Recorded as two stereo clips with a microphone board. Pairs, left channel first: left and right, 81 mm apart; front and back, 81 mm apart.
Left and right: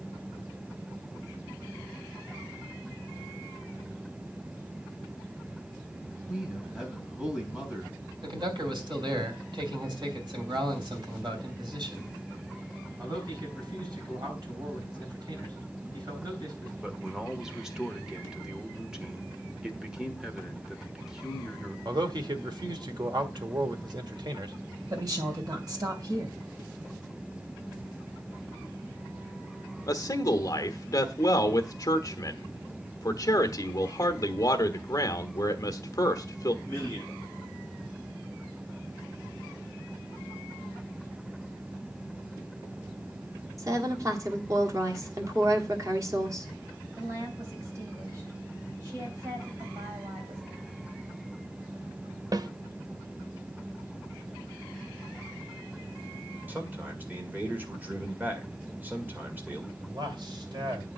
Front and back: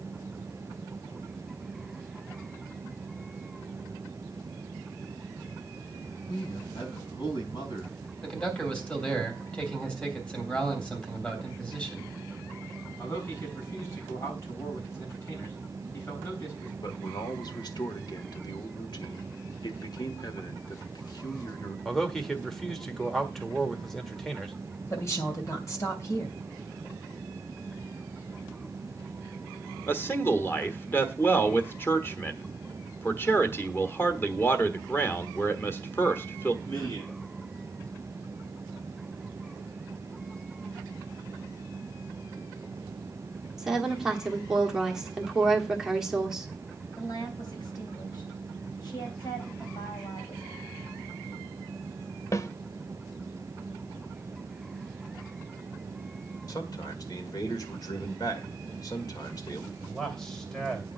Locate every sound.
6.3 s a man speaking: 15° right, 3.5 m
8.2 s a man speaking: 75° right, 3 m
13.0 s a man speaking: 50° right, 5 m
16.8 s a man speaking: 10° right, 1.4 m
21.9 s a man speaking: 85° right, 1.3 m
24.9 s a woman speaking: 50° right, 2.5 m
29.9 s a man speaking: 55° left, 1.1 m
36.6 s a man speaking: 40° right, 4 m
43.6 s a woman speaking: 100° right, 1.5 m
47.0 s a woman speaking: 40° right, 4 m
52.3 s a snare drum: 50° right, 0.6 m
56.5 s a man speaking: 25° right, 2 m
59.8 s a man speaking: 80° right, 2.5 m